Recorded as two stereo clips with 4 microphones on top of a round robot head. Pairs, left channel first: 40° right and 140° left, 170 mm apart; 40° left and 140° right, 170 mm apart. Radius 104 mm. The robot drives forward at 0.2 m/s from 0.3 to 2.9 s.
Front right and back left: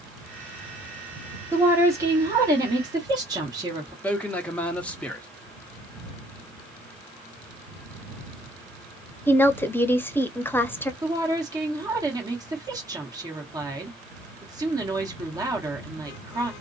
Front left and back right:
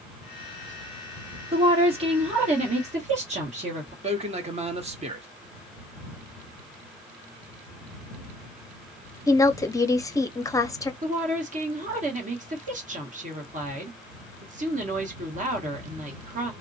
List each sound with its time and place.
1.5 s a woman speaking: 155° right, 1.0 m; by 3.9 s 165° right, 1.2 m
4.0 s a man speaking: 115° right, 0.9 m
9.3 s a woman speaking: 15° left, 0.6 m
11.0 s a woman speaking: 155° right, 1.2 m